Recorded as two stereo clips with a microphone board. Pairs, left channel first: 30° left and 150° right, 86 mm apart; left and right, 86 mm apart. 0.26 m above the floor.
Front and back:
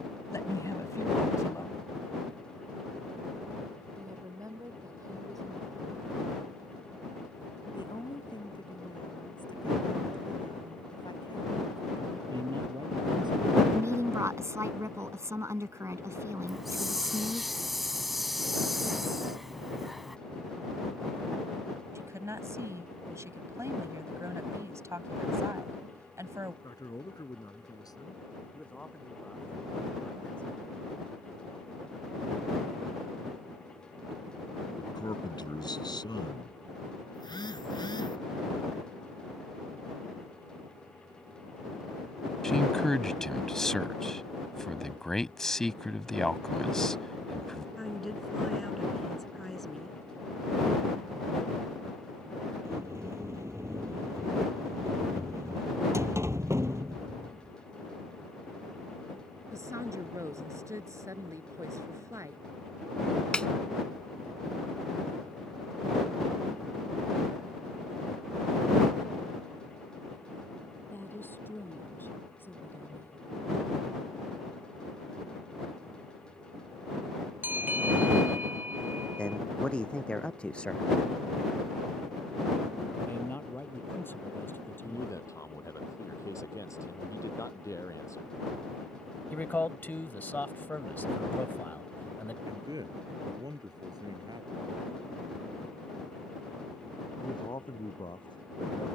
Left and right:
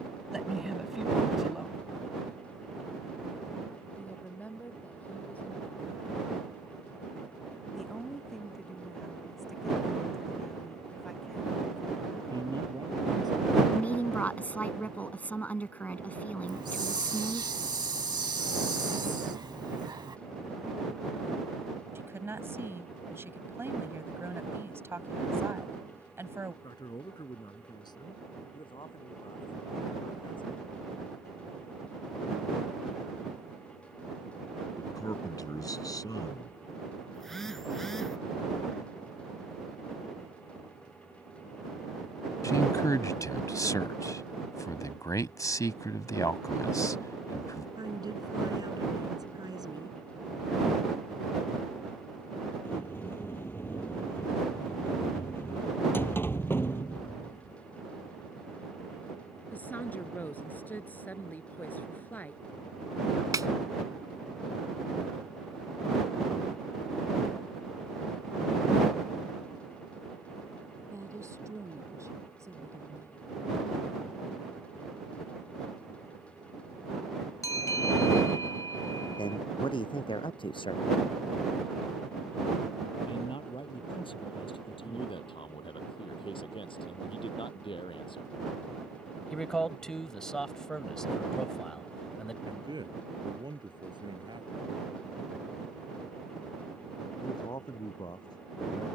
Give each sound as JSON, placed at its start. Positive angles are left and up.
{"t": 0.3, "sound": "a man speaking", "azimuth_deg": -5}
{"t": 4.0, "sound": "a woman speaking", "azimuth_deg": 165}
{"t": 7.7, "sound": "a woman speaking", "azimuth_deg": 0}
{"t": 12.3, "sound": "a man speaking", "azimuth_deg": -125}
{"t": 13.7, "sound": "a woman speaking", "azimuth_deg": 160}
{"t": 16.5, "sound": "a hiss", "azimuth_deg": -60}
{"t": 21.9, "sound": "a woman speaking", "azimuth_deg": -130}
{"t": 26.6, "sound": "a man speaking", "azimuth_deg": 65}
{"t": 28.5, "sound": "a man speaking", "azimuth_deg": 105}
{"t": 34.8, "sound": "a man speaking", "azimuth_deg": 50}
{"t": 37.1, "sound": "a phone buzzing", "azimuth_deg": 5}
{"t": 42.4, "sound": "a man speaking", "azimuth_deg": 110}
{"t": 47.8, "sound": "a woman speaking", "azimuth_deg": -55}
{"t": 52.6, "sound": "a sliding door", "azimuth_deg": 155}
{"t": 59.5, "sound": "a woman speaking", "azimuth_deg": 160}
{"t": 63.3, "sound": "a snare drum", "azimuth_deg": -50}
{"t": 70.9, "sound": "a woman speaking", "azimuth_deg": -35}
{"t": 77.4, "sound": "a bell", "azimuth_deg": 140}
{"t": 79.2, "sound": "a man speaking", "azimuth_deg": 110}
{"t": 83.1, "sound": "a man speaking", "azimuth_deg": 95}
{"t": 84.8, "sound": "a man speaking", "azimuth_deg": 80}
{"t": 89.3, "sound": "a man speaking", "azimuth_deg": 20}
{"t": 92.5, "sound": "a man speaking", "azimuth_deg": -115}
{"t": 97.2, "sound": "a man speaking", "azimuth_deg": 55}